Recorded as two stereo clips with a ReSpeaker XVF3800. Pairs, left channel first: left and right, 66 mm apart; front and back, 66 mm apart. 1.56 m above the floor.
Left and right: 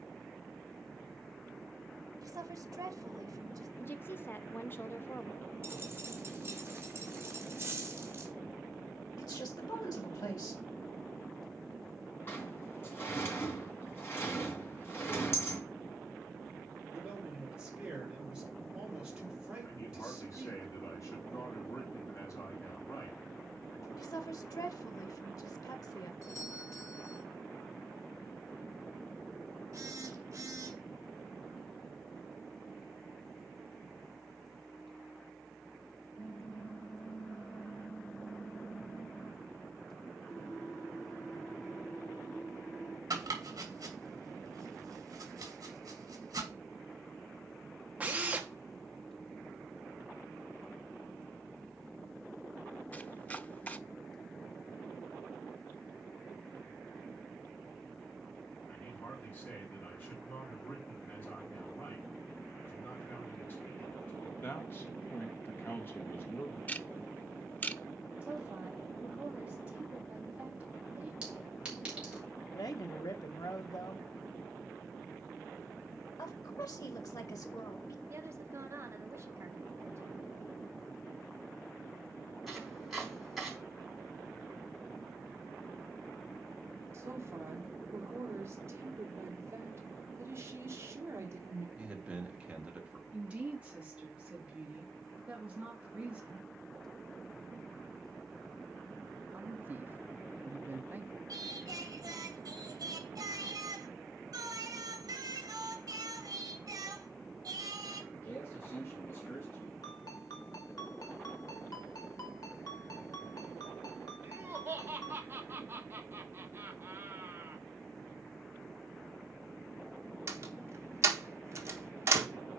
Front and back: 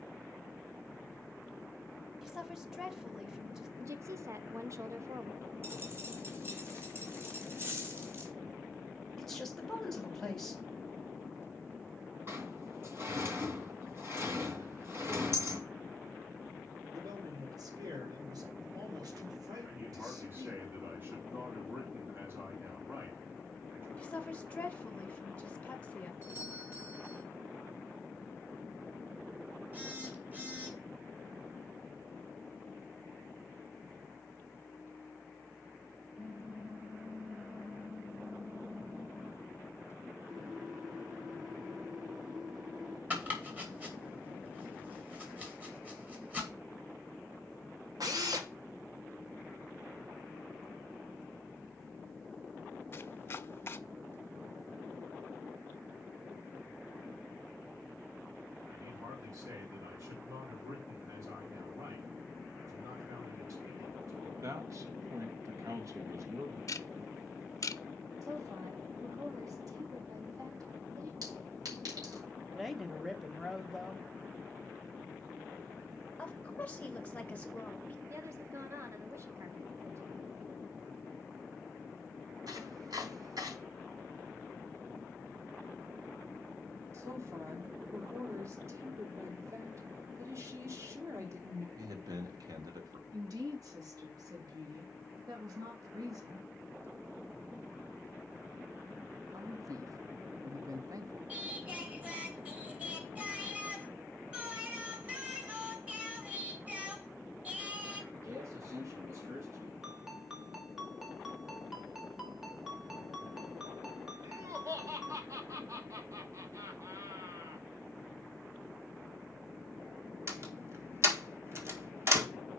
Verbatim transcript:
She suffers dreadfully from gy- Gypsy set one shoulder forward. It's just the bones of a place. The nobleman had scared and was almost too frightened to speak. Hardly say that I should not have written as I now write. She suffers dreadfully from dyspepsia. Say that I should not have written as I now write. I have not found it expedient. That's the point the council was noting. Tophi, recorder, staggered by the fact of the collision. But ain't it a ripping road, though? Of course he looks like a squirrel. The others have gone on, and the wishing party will continue. Tophi, recorder's tempered by the fact that she is sure I didn't know he had been a candidate for... Indeed, sister, said Beauty, that was not the reason. I'm a thief, and have been thankful. The day of Ascension was hers, Judy.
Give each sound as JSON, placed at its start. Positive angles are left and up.
{"t": 2.2, "sound": "a woman speaking", "azimuth_deg": -95, "distance_m": 1.0}
{"t": 3.8, "sound": "a woman speaking", "azimuth_deg": 140, "distance_m": 0.8}
{"t": 5.6, "sound": "a dropped coin", "azimuth_deg": -135, "distance_m": 2.0}
{"t": 9.2, "sound": "a man speaking", "azimuth_deg": 80, "distance_m": 2.5}
{"t": 12.3, "sound": "a sliding door", "azimuth_deg": 135, "distance_m": 2.5}
{"t": 16.9, "sound": "a man speaking", "azimuth_deg": -165, "distance_m": 4.5}
{"t": 19.6, "sound": "a man speaking", "azimuth_deg": 125, "distance_m": 3.0}
{"t": 24.0, "sound": "a woman speaking", "azimuth_deg": 65, "distance_m": 1.4}
{"t": 26.2, "sound": "a doorbell", "azimuth_deg": 125, "distance_m": 4.0}
{"t": 29.7, "sound": "a phone buzzing", "azimuth_deg": -120, "distance_m": 2.5}
{"t": 36.2, "sound": "typing on a keyboard", "azimuth_deg": 110, "distance_m": 3.5}
{"t": 43.1, "sound": "chopping", "azimuth_deg": -115, "distance_m": 2.5}
{"t": 48.0, "sound": "a drill", "azimuth_deg": -160, "distance_m": 1.5}
{"t": 52.9, "sound": "chopping", "azimuth_deg": 30, "distance_m": 0.5}
{"t": 58.7, "sound": "a man speaking", "azimuth_deg": 145, "distance_m": 3.0}
{"t": 64.4, "sound": "a man speaking", "azimuth_deg": 145, "distance_m": 1.9}
{"t": 66.7, "sound": "ticking", "azimuth_deg": 25, "distance_m": 0.5}
{"t": 68.2, "sound": "a woman speaking", "azimuth_deg": -160, "distance_m": 4.0}
{"t": 71.2, "sound": "a clink", "azimuth_deg": -165, "distance_m": 3.5}
{"t": 72.5, "sound": "a man speaking", "azimuth_deg": 90, "distance_m": 1.2}
{"t": 76.2, "sound": "a woman speaking", "azimuth_deg": 70, "distance_m": 1.5}
{"t": 78.1, "sound": "a woman speaking", "azimuth_deg": -135, "distance_m": 1.6}
{"t": 82.5, "sound": "chopping", "azimuth_deg": 180, "distance_m": 4.0}
{"t": 86.9, "sound": "a woman speaking", "azimuth_deg": -140, "distance_m": 2.5}
{"t": 91.8, "sound": "a man speaking", "azimuth_deg": -165, "distance_m": 1.8}
{"t": 93.1, "sound": "a woman speaking", "azimuth_deg": -160, "distance_m": 3.0}
{"t": 99.3, "sound": "a man speaking", "azimuth_deg": -150, "distance_m": 0.9}
{"t": 101.3, "sound": "singing", "azimuth_deg": -110, "distance_m": 1.7}
{"t": 108.1, "sound": "a man speaking", "azimuth_deg": 135, "distance_m": 2.0}
{"t": 109.8, "sound": "a ringtone", "azimuth_deg": 100, "distance_m": 2.0}
{"t": 114.2, "sound": "laughter", "azimuth_deg": -140, "distance_m": 1.5}
{"t": 120.3, "sound": "a door slam", "azimuth_deg": -130, "distance_m": 1.5}